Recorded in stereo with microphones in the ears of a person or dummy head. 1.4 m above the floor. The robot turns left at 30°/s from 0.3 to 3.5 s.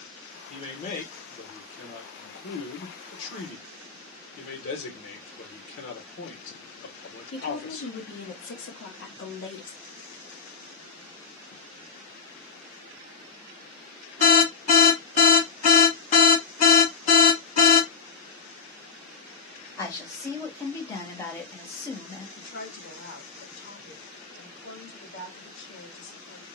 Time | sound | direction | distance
0.5 | a man speaking | 25° left (ahead or behind) | 1.5 m
7.3 | a woman speaking | 75° left (ahead or behind) | 1.4 m
14.2 | an alarm | 35° left (ahead or behind) | 0.7 m
19.8 | a woman speaking | 20° left (ahead or behind) | 1.2 m
22.4 | a woman speaking | 75° left (ahead or behind) | 1.9 m